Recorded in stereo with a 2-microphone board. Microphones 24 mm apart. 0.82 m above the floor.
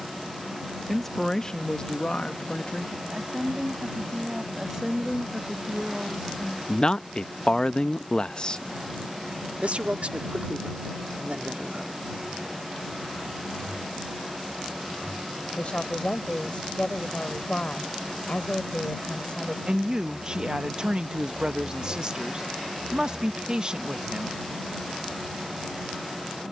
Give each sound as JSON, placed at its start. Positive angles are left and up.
{"t": 0.9, "sound": "a woman speaking", "side_deg": 5}
{"t": 3.1, "sound": "a woman speaking", "side_deg": -35}
{"t": 4.5, "sound": "a woman speaking", "side_deg": -15}
{"t": 6.7, "sound": "a man speaking", "side_deg": 35}
{"t": 9.6, "sound": "a man speaking", "side_deg": -60}
{"t": 15.6, "sound": "a woman speaking", "side_deg": 45}
{"t": 19.7, "sound": "a woman speaking", "side_deg": -35}